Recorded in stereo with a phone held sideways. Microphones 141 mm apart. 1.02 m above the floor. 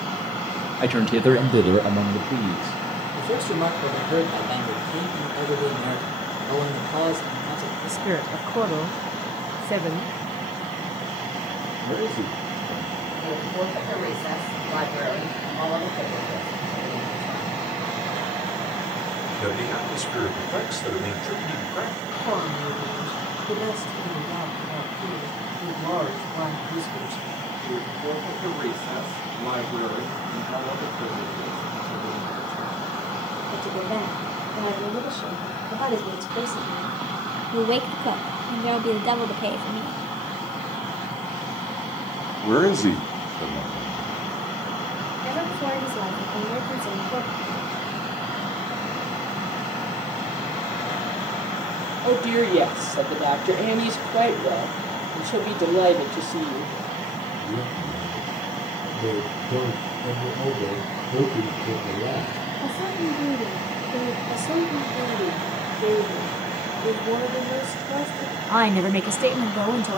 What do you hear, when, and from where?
0.8 s a man speaking: 5° left (ahead or behind), 1.3 m; by 2.8 s 45° right (ahead or behind), 1.5 m
3.2 s a man speaking: 35° right (ahead or behind), 3 m
7.8 s a woman speaking: 20° right (ahead or behind), 0.7 m
11.8 s a man speaking: 75° right (ahead or behind), 1.4 m
13.2 s a woman speaking: 20° right (ahead or behind), 4 m
19.4 s a man speaking: centre (ahead or behind), 3.5 m
22.1 s a woman speaking: 15° right (ahead or behind), 4.5 m
27.6 s a woman speaking: 10° right (ahead or behind), 6.5 m
33.5 s a woman speaking: 35° right (ahead or behind), 4 m
37.5 s a woman speaking: 45° right (ahead or behind), 0.8 m
42.4 s a man speaking: 20° left (ahead or behind), 1.3 m
45.2 s a woman speaking: 10° left (ahead or behind), 3.5 m
52.0 s a woman speaking: 55° right (ahead or behind), 2 m
57.4 s a man speaking: 45° right (ahead or behind), 3.5 m
62.6 s a woman speaking: 5° right (ahead or behind), 1.6 m
64.3 s a woman speaking: 55° right (ahead or behind), 2.5 m
68.5 s a woman speaking: 15° right (ahead or behind), 0.9 m